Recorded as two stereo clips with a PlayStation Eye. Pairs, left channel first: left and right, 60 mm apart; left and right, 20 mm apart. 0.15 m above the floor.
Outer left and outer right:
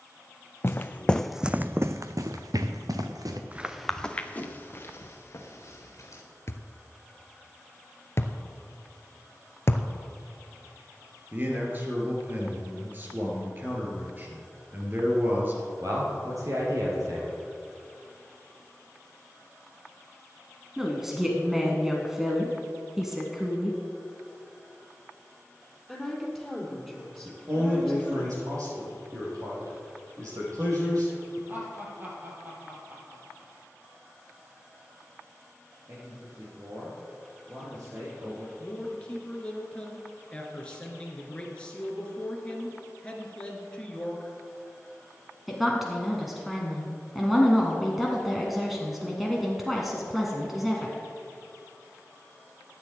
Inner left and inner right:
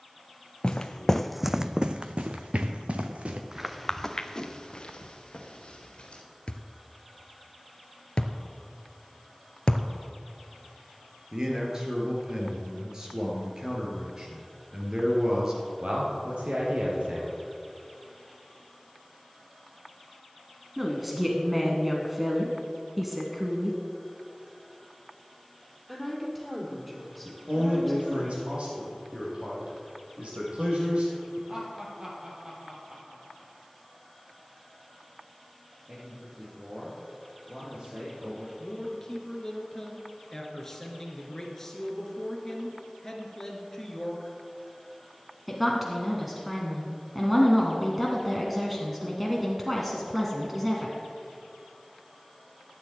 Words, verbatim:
The inexorable pendulum swung in counter-direction, and there was... Well, what's the idea of the thing? No use getting mad, young feller, he said coolly. And I can tell you, Joyce. The only inference possible, he replied, is that pleasures... eighteen fifty-four, Lawrence Say over. Lord Keeper Littleton, after sending the Great Seal before him, had fled to York. It got to be noticed finally, and one and all redoubled their exertions to make everything twice as pleasant as ever.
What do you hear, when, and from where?
0.6 s footsteps: 40° left (ahead or behind), 0.8 m; by 3.4 s 85° right, 1.6 m
3.5 s footsteps: 25° right (ahead or behind), 0.9 m; by 6.2 s 50° left (ahead or behind), 4 m
6.5 s a thud: 45° left (ahead or behind), 0.8 m
11.3 s a man speaking: 35° right (ahead or behind), 3 m
15.8 s a man speaking: 65° right (ahead or behind), 3.5 m
20.8 s a woman speaking: 5° right (ahead or behind), 1.4 m
25.9 s a woman speaking: centre (ahead or behind), 3.5 m
27.2 s a man speaking: 65° right (ahead or behind), 4.5 m
31.5 s laughter: 35° right (ahead or behind), 4.5 m
35.9 s a man speaking: 55° right (ahead or behind), 4 m
38.6 s a man speaking: 15° left (ahead or behind), 2.5 m
45.5 s a woman speaking: centre (ahead or behind), 1.5 m